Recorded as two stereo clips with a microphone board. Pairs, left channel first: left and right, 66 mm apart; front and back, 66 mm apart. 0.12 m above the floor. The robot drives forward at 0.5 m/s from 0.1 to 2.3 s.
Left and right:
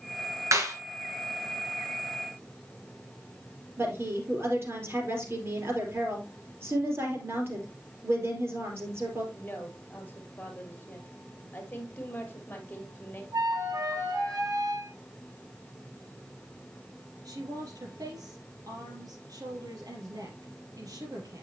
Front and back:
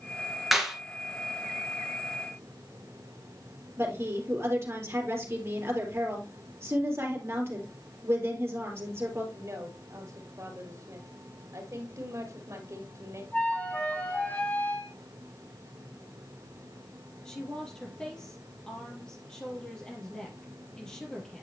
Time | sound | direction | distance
0.5 | a clap | 95° right | 2 m
3.8 | a woman speaking | 135° right | 3.5 m
9.3 | a woman speaking | 155° left | 2.5 m
13.3 | a flute | 65° right | 2.5 m
17.2 | a woman speaking | 80° right | 3 m